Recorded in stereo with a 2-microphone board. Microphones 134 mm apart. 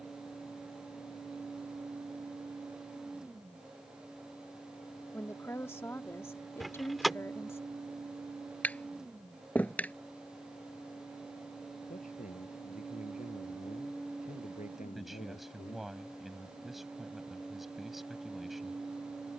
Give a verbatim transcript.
When the crow saw this, it turned to her and said, "Such things, becoming general known, tend to break down." Then she asked him why, in the disappointment of his base speculation,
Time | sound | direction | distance
5.1 | a woman speaking | 20° left (ahead or behind) | ?
6.6 | a door slam | centre (ahead or behind) | ?
8.6 | tapping | 10° left (ahead or behind) | ?
11.9 | a man speaking | 75° left (ahead or behind) | ?
14.9 | a man speaking | centre (ahead or behind) | ?